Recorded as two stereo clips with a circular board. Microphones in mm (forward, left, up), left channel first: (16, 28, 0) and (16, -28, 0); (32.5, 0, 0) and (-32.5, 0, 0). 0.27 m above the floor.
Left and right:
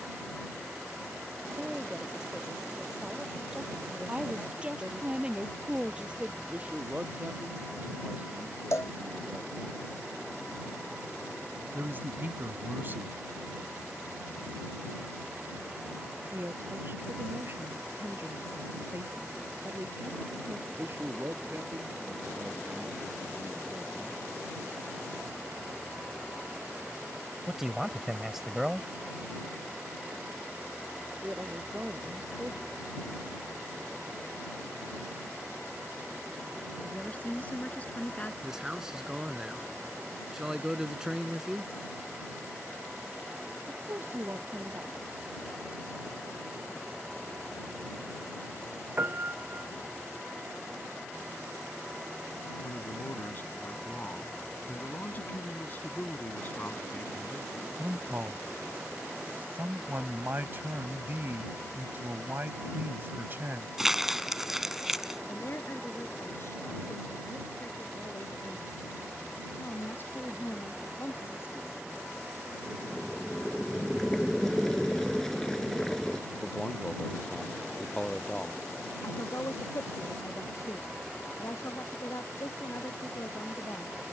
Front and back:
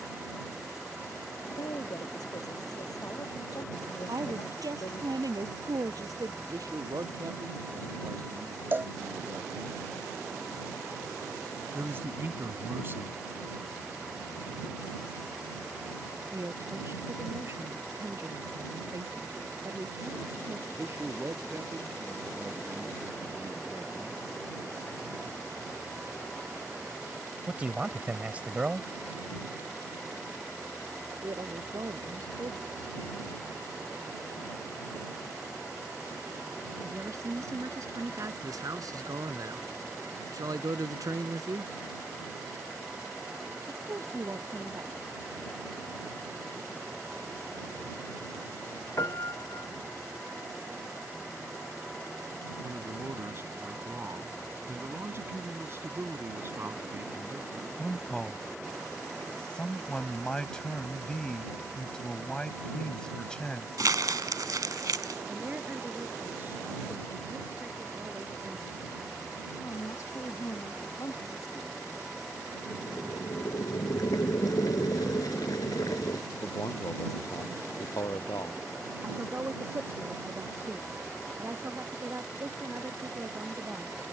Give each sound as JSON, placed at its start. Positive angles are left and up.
{"t": 1.5, "sound": "a woman speaking", "azimuth_deg": -15}
{"t": 4.1, "sound": "a woman speaking", "azimuth_deg": -160}
{"t": 6.4, "sound": "a man speaking", "azimuth_deg": -155}
{"t": 8.7, "sound": "a cowbell", "azimuth_deg": 125}
{"t": 11.7, "sound": "a man speaking", "azimuth_deg": -135}
{"t": 16.3, "sound": "a woman speaking", "azimuth_deg": -135}
{"t": 20.7, "sound": "a man speaking", "azimuth_deg": -135}
{"t": 27.5, "sound": "a man speaking", "azimuth_deg": -160}
{"t": 31.2, "sound": "a woman speaking", "azimuth_deg": -155}
{"t": 36.8, "sound": "a woman speaking", "azimuth_deg": 150}
{"t": 38.4, "sound": "a man speaking", "azimuth_deg": -170}
{"t": 43.7, "sound": "a woman speaking", "azimuth_deg": -135}
{"t": 49.0, "sound": "a piano", "azimuth_deg": -35}
{"t": 52.6, "sound": "a man speaking", "azimuth_deg": 135}
{"t": 57.8, "sound": "a man speaking", "azimuth_deg": -70}
{"t": 63.8, "sound": "crumpling", "azimuth_deg": -175}
{"t": 65.3, "sound": "a woman speaking", "azimuth_deg": 125}
{"t": 69.6, "sound": "a woman speaking", "azimuth_deg": 40}
{"t": 72.7, "sound": "boiling", "azimuth_deg": 10}
{"t": 76.3, "sound": "a man speaking", "azimuth_deg": 15}
{"t": 79.0, "sound": "a woman speaking", "azimuth_deg": 125}